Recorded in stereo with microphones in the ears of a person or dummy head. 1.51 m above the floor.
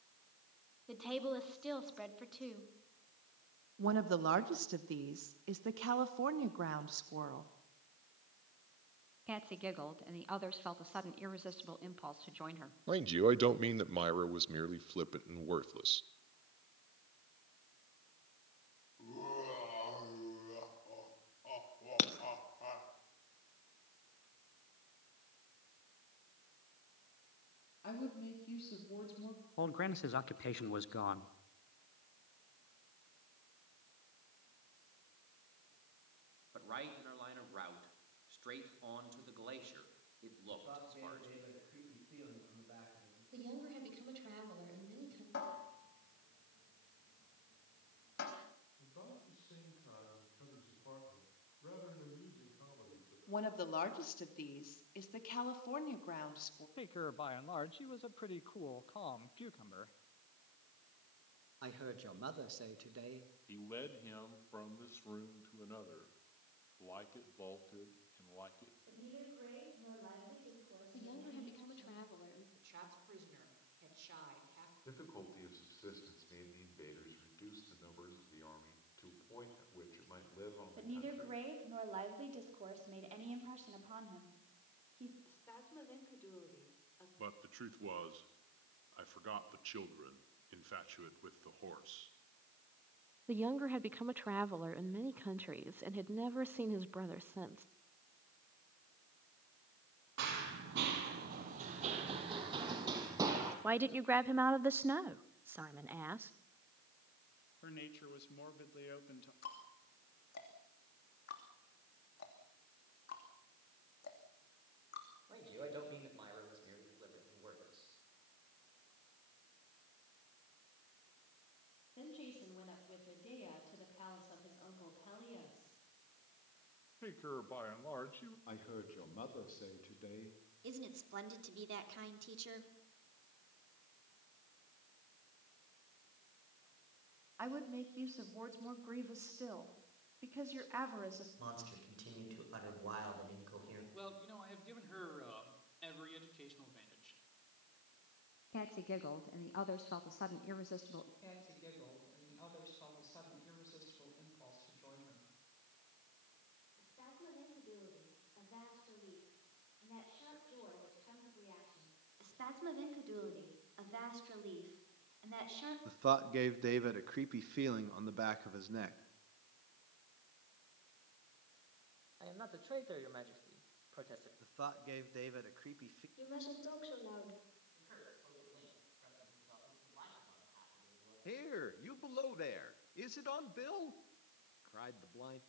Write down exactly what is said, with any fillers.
The table is still spread for two. One of the largest of these is the California ground squirrel. Patsy giggled, and the others felt a sudden irresistible impulse to join her. Mind you, I don't mean that Myra was merely flippant and worthless. I would make use of words more... Old Grannis's occupation was gone. But right in our line of route, straight onto the glacier, it looked as far as we could. The younger had become a traveler, and many countries. About the same time, Cousin's apartment, rather an amusing comedy. One of the largest of these is the California ground squirrel. Take her by and large, she was a pretty cool, calm cucumber. I heard your mother say today. He led him from this room to another, like it vaulted and like it. Neither grave nor lively discourse. The younger had become a traveler. The trapped prisoner had shied half. Difficulty of subsistence made the invaders reduce the numbers of the army to a point at which it might live on but the neither country. Grave nor lively discourse made any impression upon him. He spasm of incredulity. But the truth was, I forgot the children, infatuate with the horse. The younger had become a traveler in many countries and had never seen his brother since. Why didn't you grab him out of the snow? Simon asked. Her nature was morbidly open to... Mind you, I don't mean that Myra was merely flippant and worthless. Then Jason went up with Medea to the palace of his uncle Peleus. Take her by and large, you... I heard your mother say today. Isn't it splendid to be that kind, teacher? I would make use of words more grievous still, because your avarice is... Monster continued to utter wild and incoherent... Well, you know, I have given her uh, every educational advantage. Patsy giggled, and the others felt a sudden irresistible... Patsy giggled, and the others felt a sudden irresistible impulse to join her. A spasm of incredulity, a vast relief, and that sharp joy which comes of reaction. A spasm of incredulity, a vast relief, and that sharp... The thought gave David a creepy feeling on the back of his neck. I am not a traitor, Your Majesty, protested. The thought gave David a creepy feeling. You mustn't talk so loud. Here, you below there. Is it on Bill? Cried the blind.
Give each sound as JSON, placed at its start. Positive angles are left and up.
{"t": 0.9, "sound": "a woman speaking", "side_deg": 0, "distance_m": 2.5}
{"t": 3.8, "sound": "a woman speaking", "side_deg": -75, "distance_m": 1.0}
{"t": 9.3, "sound": "a woman speaking", "side_deg": -10, "distance_m": 1.1}
{"t": 12.9, "sound": "a man speaking", "side_deg": -30, "distance_m": 0.5}
{"t": 19.0, "sound": "laughter", "side_deg": 45, "distance_m": 3.5}
{"t": 22.0, "sound": "breaking glass", "side_deg": 40, "distance_m": 1.2}
{"t": 27.8, "sound": "a woman speaking", "side_deg": 60, "distance_m": 3.0}
{"t": 29.6, "sound": "a man speaking", "side_deg": 65, "distance_m": 0.9}
{"t": 36.5, "sound": "a man speaking", "side_deg": -60, "distance_m": 3.0}
{"t": 40.5, "sound": "a man speaking", "side_deg": -55, "distance_m": 7.0}
{"t": 43.3, "sound": "a woman speaking", "side_deg": -55, "distance_m": 8.0}
{"t": 45.3, "sound": "a cupboard door", "side_deg": 60, "distance_m": 3.5}
{"t": 48.8, "sound": "a man speaking", "side_deg": 85, "distance_m": 6.0}
{"t": 53.3, "sound": "a woman speaking", "side_deg": 50, "distance_m": 2.5}
{"t": 56.8, "sound": "a man speaking", "side_deg": 35, "distance_m": 0.8}
{"t": 61.6, "sound": "a man speaking", "side_deg": -80, "distance_m": 2.5}
{"t": 63.5, "sound": "a man speaking", "side_deg": 15, "distance_m": 2.0}
{"t": 68.9, "sound": "a woman speaking", "side_deg": -80, "distance_m": 8.0}
{"t": 70.9, "sound": "a woman speaking", "side_deg": 70, "distance_m": 3.0}
{"t": 72.5, "sound": "a woman speaking", "side_deg": -60, "distance_m": 6.0}
{"t": 74.8, "sound": "a man speaking", "side_deg": 20, "distance_m": 4.5}
{"t": 80.8, "sound": "a woman speaking", "side_deg": -35, "distance_m": 3.5}
{"t": 85.2, "sound": "a woman speaking", "side_deg": 10, "distance_m": 5.0}
{"t": 87.2, "sound": "a man speaking", "side_deg": -70, "distance_m": 1.8}
{"t": 93.3, "sound": "a woman speaking", "side_deg": -10, "distance_m": 0.6}
{"t": 100.2, "sound": "running footsteps", "side_deg": -60, "distance_m": 3.0}
{"t": 103.6, "sound": "a woman speaking", "side_deg": -10, "distance_m": 0.8}
{"t": 107.6, "sound": "a man speaking", "side_deg": 60, "distance_m": 2.0}
{"t": 109.4, "sound": "ticking", "side_deg": 60, "distance_m": 3.0}
{"t": 115.3, "sound": "a man speaking", "side_deg": -25, "distance_m": 5.5}
{"t": 122.0, "sound": "a woman speaking", "side_deg": 40, "distance_m": 4.0}
{"t": 127.0, "sound": "a man speaking", "side_deg": 15, "distance_m": 2.0}
{"t": 128.5, "sound": "a man speaking", "side_deg": 45, "distance_m": 2.5}
{"t": 130.6, "sound": "a woman speaking", "side_deg": -70, "distance_m": 3.0}
{"t": 137.4, "sound": "a woman speaking", "side_deg": -15, "distance_m": 2.5}
{"t": 141.4, "sound": "a man speaking", "side_deg": -75, "distance_m": 7.0}
{"t": 143.9, "sound": "a man speaking", "side_deg": 5, "distance_m": 3.5}
{"t": 148.5, "sound": "a woman speaking", "side_deg": 60, "distance_m": 1.3}
{"t": 151.2, "sound": "a woman speaking", "side_deg": 20, "distance_m": 7.5}
{"t": 156.8, "sound": "a woman speaking", "side_deg": 40, "distance_m": 5.5}
{"t": 162.2, "sound": "a woman speaking", "side_deg": -65, "distance_m": 4.5}
{"t": 165.8, "sound": "a man speaking", "side_deg": -60, "distance_m": 0.8}
{"t": 172.2, "sound": "a man speaking", "side_deg": -25, "distance_m": 1.6}
{"t": 174.4, "sound": "a man speaking", "side_deg": -85, "distance_m": 1.3}
{"t": 176.2, "sound": "a woman speaking", "side_deg": 80, "distance_m": 5.5}
{"t": 177.7, "sound": "a man speaking", "side_deg": -50, "distance_m": 10.0}
{"t": 181.2, "sound": "a man speaking", "side_deg": 50, "distance_m": 0.8}